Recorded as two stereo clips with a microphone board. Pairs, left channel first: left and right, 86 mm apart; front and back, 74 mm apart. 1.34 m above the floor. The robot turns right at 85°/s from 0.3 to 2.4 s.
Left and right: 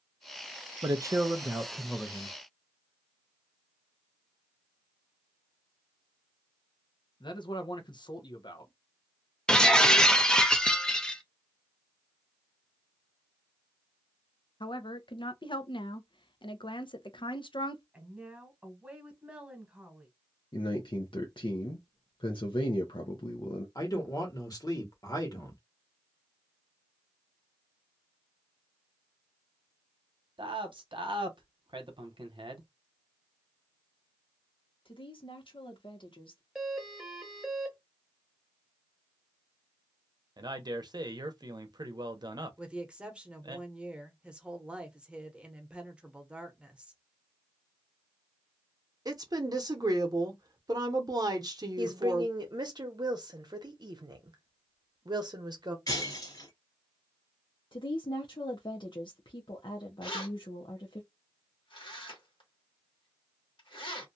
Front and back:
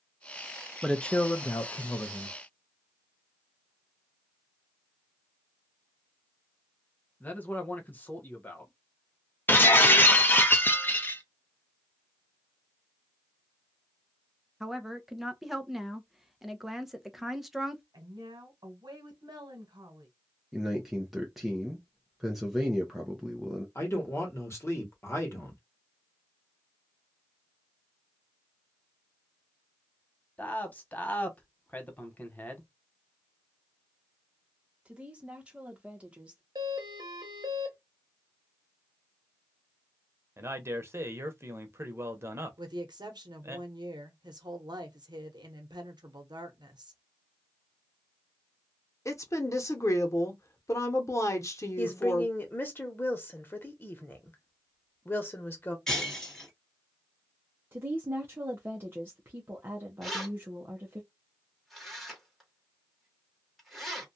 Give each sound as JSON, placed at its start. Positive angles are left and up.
{"t": 0.8, "sound": "a man speaking", "azimuth_deg": -90, "distance_m": 0.5}
{"t": 7.2, "sound": "a man speaking", "azimuth_deg": 65, "distance_m": 0.6}
{"t": 9.5, "sound": "breaking glass", "azimuth_deg": 15, "distance_m": 0.5}
{"t": 14.6, "sound": "a woman speaking", "azimuth_deg": 90, "distance_m": 0.6}
{"t": 17.9, "sound": "a woman speaking", "azimuth_deg": -165, "distance_m": 1.1}
{"t": 20.5, "sound": "a man speaking", "azimuth_deg": 90, "distance_m": 0.5}
{"t": 23.8, "sound": "a man speaking", "azimuth_deg": 50, "distance_m": 1.2}
{"t": 30.4, "sound": "a man speaking", "azimuth_deg": -70, "distance_m": 0.9}
{"t": 34.9, "sound": "a woman speaking", "azimuth_deg": 105, "distance_m": 1.0}
{"t": 36.5, "sound": "a doorbell", "azimuth_deg": -175, "distance_m": 0.9}
{"t": 40.4, "sound": "a man speaking", "azimuth_deg": -125, "distance_m": 0.7}
{"t": 42.6, "sound": "a woman speaking", "azimuth_deg": -165, "distance_m": 0.8}
{"t": 49.0, "sound": "a woman speaking", "azimuth_deg": -50, "distance_m": 0.8}
{"t": 51.8, "sound": "a woman speaking", "azimuth_deg": -60, "distance_m": 0.8}
{"t": 55.9, "sound": "breaking glass", "azimuth_deg": 75, "distance_m": 1.8}
{"t": 57.7, "sound": "a woman speaking", "azimuth_deg": 120, "distance_m": 0.6}
{"t": 60.0, "sound": "keys jangling", "azimuth_deg": 85, "distance_m": 1.2}